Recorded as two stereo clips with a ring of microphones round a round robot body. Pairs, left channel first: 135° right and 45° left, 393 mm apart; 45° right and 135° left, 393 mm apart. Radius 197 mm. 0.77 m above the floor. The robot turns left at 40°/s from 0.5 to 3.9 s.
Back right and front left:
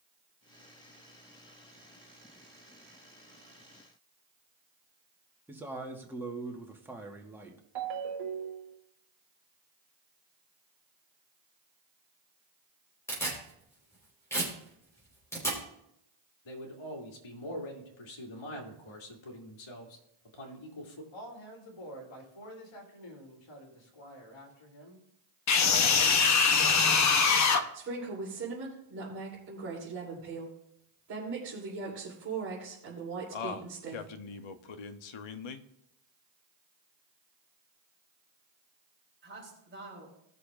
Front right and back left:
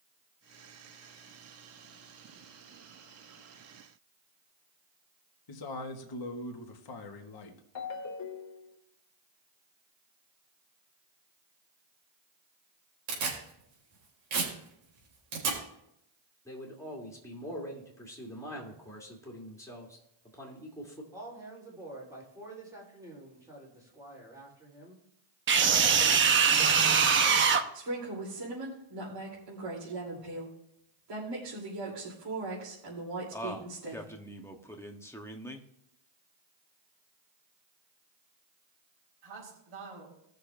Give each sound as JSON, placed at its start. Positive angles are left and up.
{"t": 5.5, "sound": "a man speaking", "azimuth_deg": -40, "distance_m": 1.4}
{"t": 7.8, "sound": "a ringtone", "azimuth_deg": 5, "distance_m": 1.4}
{"t": 13.1, "sound": "tearing paper", "azimuth_deg": 140, "distance_m": 4.0}
{"t": 16.4, "sound": "a man speaking", "azimuth_deg": -125, "distance_m": 2.5}
{"t": 21.1, "sound": "a man speaking", "azimuth_deg": -145, "distance_m": 3.0}
{"t": 25.5, "sound": "a scream", "azimuth_deg": -170, "distance_m": 1.0}
{"t": 27.7, "sound": "a woman speaking", "azimuth_deg": 100, "distance_m": 3.0}
{"t": 33.3, "sound": "a man speaking", "azimuth_deg": -130, "distance_m": 1.0}
{"t": 39.2, "sound": "a man speaking", "azimuth_deg": 110, "distance_m": 4.0}